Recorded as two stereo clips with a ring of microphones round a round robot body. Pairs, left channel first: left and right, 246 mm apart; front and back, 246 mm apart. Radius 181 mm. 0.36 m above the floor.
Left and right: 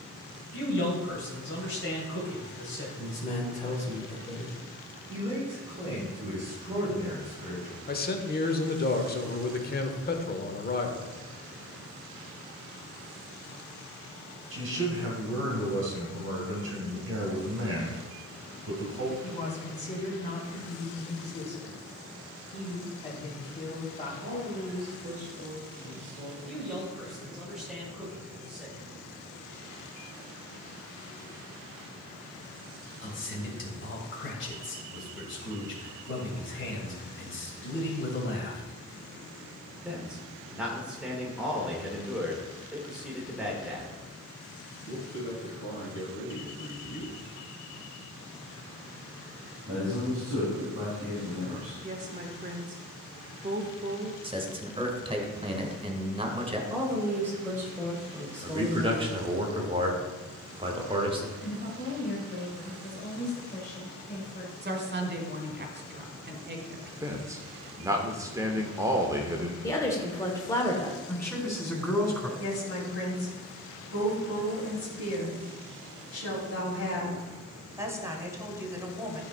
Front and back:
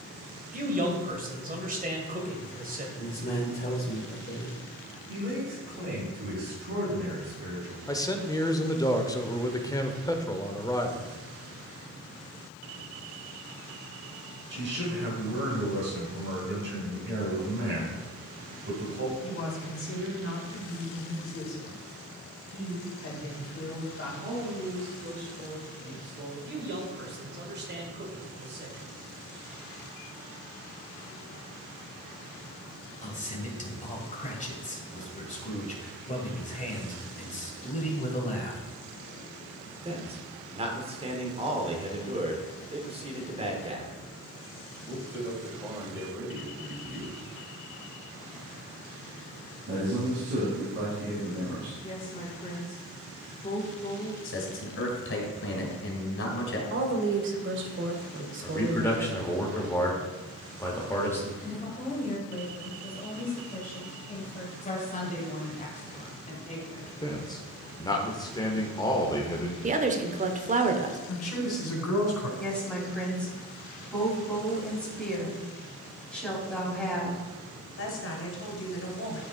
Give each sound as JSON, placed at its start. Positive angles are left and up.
{"t": 0.5, "sound": "a man speaking", "azimuth_deg": 130, "distance_m": 1.9}
{"t": 3.0, "sound": "a man speaking", "azimuth_deg": 40, "distance_m": 1.7}
{"t": 5.1, "sound": "a man speaking", "azimuth_deg": -165, "distance_m": 3.5}
{"t": 7.9, "sound": "a man speaking", "azimuth_deg": 70, "distance_m": 1.0}
{"t": 14.5, "sound": "a man speaking", "azimuth_deg": -130, "distance_m": 2.0}
{"t": 19.2, "sound": "a woman speaking", "azimuth_deg": 30, "distance_m": 3.0}
{"t": 24.2, "sound": "a woman speaking", "azimuth_deg": -140, "distance_m": 2.5}
{"t": 26.5, "sound": "a man speaking", "azimuth_deg": -175, "distance_m": 1.8}
{"t": 33.0, "sound": "a man speaking", "azimuth_deg": 55, "distance_m": 2.0}
{"t": 39.9, "sound": "a man speaking", "azimuth_deg": -170, "distance_m": 1.2}
{"t": 44.9, "sound": "a man speaking", "azimuth_deg": 90, "distance_m": 2.0}
{"t": 49.7, "sound": "a man speaking", "azimuth_deg": -160, "distance_m": 3.0}
{"t": 51.8, "sound": "a woman speaking", "azimuth_deg": -55, "distance_m": 0.9}
{"t": 54.2, "sound": "a man speaking", "azimuth_deg": -25, "distance_m": 1.6}
{"t": 56.7, "sound": "a woman speaking", "azimuth_deg": -170, "distance_m": 1.2}
{"t": 58.4, "sound": "a man speaking", "azimuth_deg": -65, "distance_m": 1.2}
{"t": 61.4, "sound": "a woman speaking", "azimuth_deg": 50, "distance_m": 1.9}
{"t": 64.6, "sound": "a woman speaking", "azimuth_deg": -55, "distance_m": 1.3}
{"t": 67.0, "sound": "a man speaking", "azimuth_deg": -40, "distance_m": 0.9}
{"t": 69.6, "sound": "a woman speaking", "azimuth_deg": 155, "distance_m": 0.9}
{"t": 71.1, "sound": "a man speaking", "azimuth_deg": 10, "distance_m": 3.5}
{"t": 72.4, "sound": "a woman speaking", "azimuth_deg": 85, "distance_m": 2.5}
{"t": 77.8, "sound": "a woman speaking", "azimuth_deg": -15, "distance_m": 1.8}